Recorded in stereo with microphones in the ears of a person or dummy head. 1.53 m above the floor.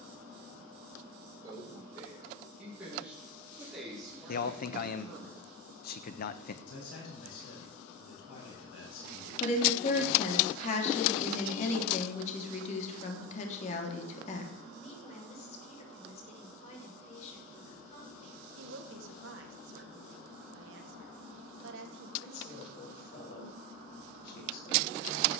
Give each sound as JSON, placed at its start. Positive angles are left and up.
{"t": 1.4, "sound": "a man speaking", "side_deg": -25, "distance_m": 6.5}
{"t": 4.3, "sound": "a man speaking", "side_deg": 60, "distance_m": 1.2}
{"t": 6.6, "sound": "a man speaking", "side_deg": 75, "distance_m": 6.0}
{"t": 9.4, "sound": "a woman speaking", "side_deg": 35, "distance_m": 3.5}
{"t": 14.8, "sound": "a woman speaking", "side_deg": 35, "distance_m": 6.0}
{"t": 18.6, "sound": "a woman speaking", "side_deg": -80, "distance_m": 2.5}
{"t": 22.2, "sound": "a woman speaking", "side_deg": 60, "distance_m": 6.0}